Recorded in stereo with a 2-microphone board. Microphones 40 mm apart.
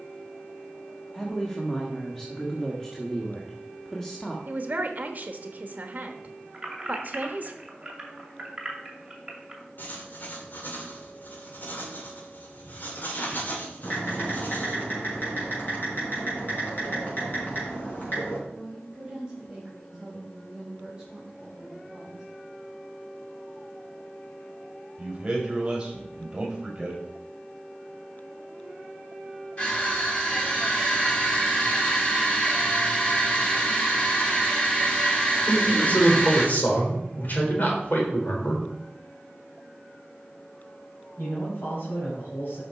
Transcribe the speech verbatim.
Heavily from Imers, a good lurch to leeward put a stop. He was very anxious to kiss her hand, but turned his... Go down to the bakery and tell them the young Burks want to hold their applause. You've had your lesson, and don't forget it. It's a poet's song, which I do not quite remember. You know what falls out of a whole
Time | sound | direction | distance
1.1 | a woman speaking | 15° left (ahead or behind) | 1.4 m
4.5 | a man speaking | 40° right (ahead or behind) | 1.1 m
6.5 | keys jangling | 15° right (ahead or behind) | 2.5 m
9.8 | writing | 50° left (ahead or behind) | 2.5 m
13.8 | typing on a keyboard | 55° left (ahead or behind) | 4.5 m
18.5 | a woman speaking | 10° right (ahead or behind) | 4 m
25.0 | a man speaking | 20° right (ahead or behind) | 3.5 m
29.6 | crushing | 30° left (ahead or behind) | 2.5 m
35.5 | a man speaking | 45° left (ahead or behind) | 3.5 m
41.2 | a man speaking | 65° left (ahead or behind) | 4 m